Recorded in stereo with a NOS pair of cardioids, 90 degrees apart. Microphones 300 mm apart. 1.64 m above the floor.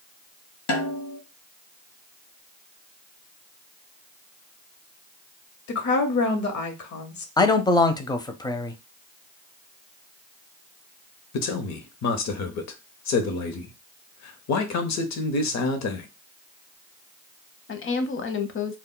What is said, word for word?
The crowd round the icons. I don't belong to Gopher Prairie. But tell me, Master Herbert, said the lady, why comes it in this our day? An ample and imposed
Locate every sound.
0.7 s a snare drum: 60° left, 1.0 m
5.7 s a woman speaking: 65° left, 1.0 m
7.4 s a man speaking: 15° left, 0.5 m
11.3 s a man speaking: 65° left, 0.9 m
17.7 s a woman speaking: 40° left, 0.8 m